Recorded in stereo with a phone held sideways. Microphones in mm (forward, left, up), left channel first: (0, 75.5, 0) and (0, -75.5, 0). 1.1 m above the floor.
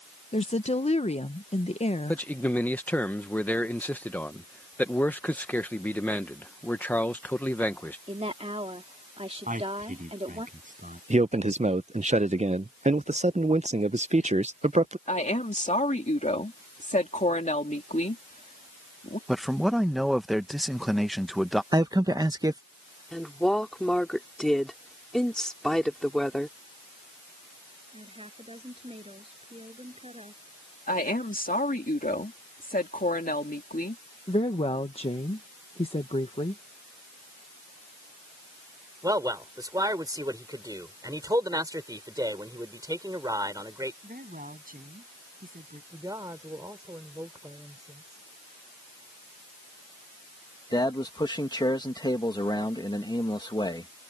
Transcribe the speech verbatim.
There's a delirium in the air. Such ignominious terms were there insisted on, that worse could scarcely be demanded, were Charles totally vanquished. In that hour, I should I die, and at once... He opened his mouth and shut it again, and with a sudden wincing of his features, abruptly... I am sorry, Udo, said Coronel meekly. But from what I know of their disinclination to adopt... I have come to ask if... And walk Margaret did, in spite of the weather. And half a dozen tomatoes, peeled and cut up. I am sorry, Udo, said Coronel meekly. Very well, Jane, he said briefly. Well, well, the squire would see what he could do, and he told the master thief a day when he would be taking a ride on a great... Very well, Jane, he said briefly. The gods were also invoked by incense. Dad was pushing chairs and tables around in an aimless way.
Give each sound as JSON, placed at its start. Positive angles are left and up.
{"t": 0.3, "sound": "a woman speaking", "side_deg": 50}
{"t": 2.1, "sound": "a man speaking", "side_deg": 10}
{"t": 8.1, "sound": "a woman speaking", "side_deg": -45}
{"t": 9.5, "sound": "a man speaking", "side_deg": -65}
{"t": 11.1, "sound": "a man speaking", "side_deg": -55}
{"t": 15.1, "sound": "a woman speaking", "side_deg": 55}
{"t": 19.3, "sound": "a man speaking", "side_deg": 0}
{"t": 21.7, "sound": "a man speaking", "side_deg": -30}
{"t": 23.1, "sound": "a woman speaking", "side_deg": 5}
{"t": 27.9, "sound": "a woman speaking", "side_deg": -45}
{"t": 30.9, "sound": "a woman speaking", "side_deg": 80}
{"t": 34.3, "sound": "a woman speaking", "side_deg": 45}
{"t": 39.0, "sound": "a man speaking", "side_deg": -25}
{"t": 44.0, "sound": "a woman speaking", "side_deg": -85}
{"t": 45.9, "sound": "a woman speaking", "side_deg": -25}
{"t": 50.7, "sound": "a man speaking", "side_deg": 30}